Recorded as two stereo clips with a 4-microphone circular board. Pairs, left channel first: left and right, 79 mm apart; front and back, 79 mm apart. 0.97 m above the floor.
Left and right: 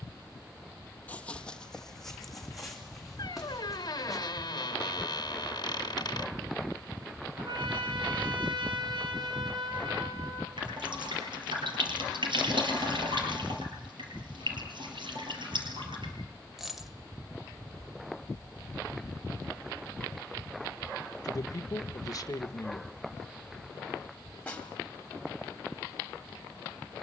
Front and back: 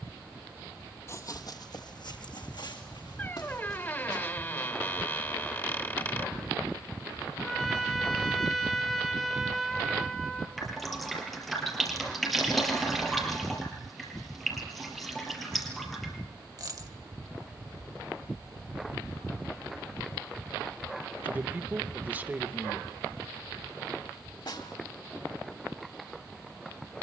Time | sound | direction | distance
1.1 | running footsteps | 30° left | 1.2 m
3.2 | a squeak | 65° left | 1.2 m
7.4 | a trumpet | 85° right | 3 m
10.6 | dripping | 85° right | 5.5 m
16.6 | a dropped coin | 175° right | 0.9 m
21.2 | a man speaking | 115° left | 1.2 m
24.5 | a snare drum | 20° left | 2.5 m